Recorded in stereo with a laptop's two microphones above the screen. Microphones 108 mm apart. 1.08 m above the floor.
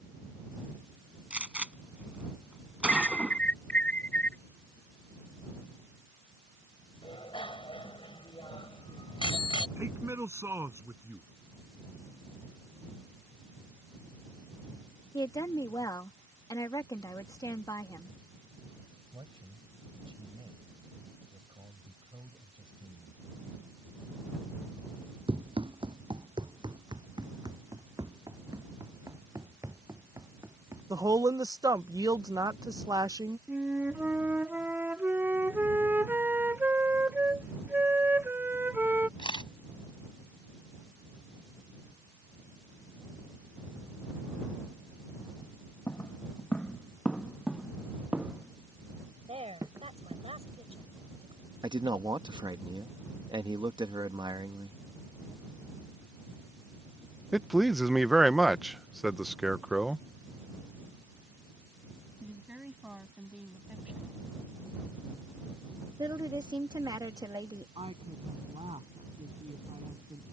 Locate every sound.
1.3 s a gunshot: 10° right (ahead or behind)
2.9 s an alarm: 15° left (ahead or behind)
7.0 s a bicycle bell: 60° left (ahead or behind)
9.8 s a man speaking: 25° right (ahead or behind)
15.1 s a woman speaking: 40° left (ahead or behind)
19.1 s a man speaking: 55° right (ahead or behind)
25.3 s running footsteps: 60° right (ahead or behind); by 30.8 s 30° right (ahead or behind)
30.9 s a woman speaking: 35° right (ahead or behind)
33.5 s a flute: 20° right (ahead or behind)
39.2 s a camera shutter: 55° left (ahead or behind)
45.9 s footsteps: 25° left (ahead or behind); by 50.2 s 35° right (ahead or behind)
49.3 s a woman speaking: 85° right
51.6 s a man speaking: 50° right (ahead or behind)
57.3 s a man speaking: 5° right (ahead or behind)
62.2 s a woman speaking: 10° right (ahead or behind)
66.0 s a woman speaking: 40° right (ahead or behind)
67.8 s a woman speaking: 70° right (ahead or behind)